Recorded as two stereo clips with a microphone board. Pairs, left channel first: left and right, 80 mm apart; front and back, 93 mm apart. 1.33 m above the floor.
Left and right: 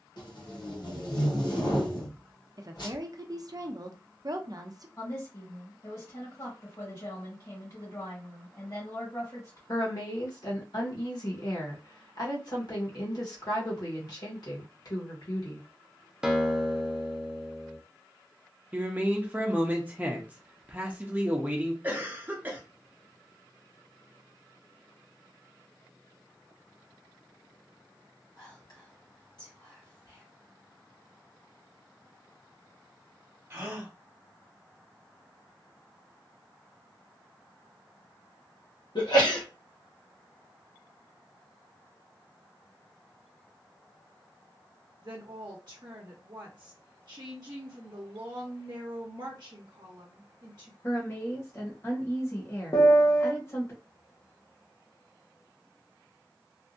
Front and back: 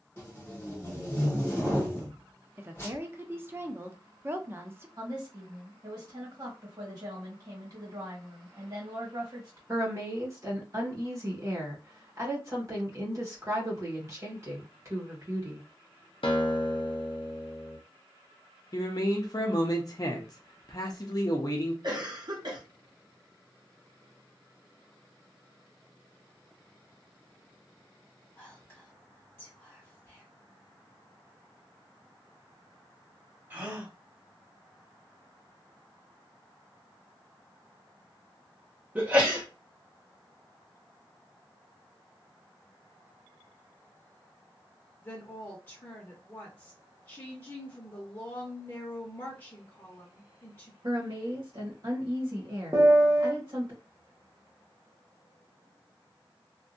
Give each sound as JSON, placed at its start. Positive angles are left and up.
{"t": 0.2, "sound": "tape being pulled", "azimuth_deg": 65, "distance_m": 1.2}
{"t": 2.6, "sound": "a woman speaking", "azimuth_deg": -120, "distance_m": 0.6}
{"t": 5.0, "sound": "a woman speaking", "azimuth_deg": 130, "distance_m": 1.5}
{"t": 9.7, "sound": "a woman speaking", "azimuth_deg": 125, "distance_m": 1.4}
{"t": 16.2, "sound": "a guitar", "azimuth_deg": -10, "distance_m": 0.7}
{"t": 18.7, "sound": "a man speaking", "azimuth_deg": -25, "distance_m": 0.7}
{"t": 21.8, "sound": "a cough", "azimuth_deg": -150, "distance_m": 0.8}
{"t": 28.4, "sound": "whispering", "azimuth_deg": 65, "distance_m": 1.5}
{"t": 33.5, "sound": "a gasp", "azimuth_deg": -125, "distance_m": 1.4}
{"t": 39.0, "sound": "a sneeze", "azimuth_deg": 110, "distance_m": 1.2}
{"t": 45.0, "sound": "a woman speaking", "azimuth_deg": -55, "distance_m": 0.8}
{"t": 50.8, "sound": "a woman speaking", "azimuth_deg": 145, "distance_m": 1.1}
{"t": 52.7, "sound": "a piano", "azimuth_deg": 130, "distance_m": 0.7}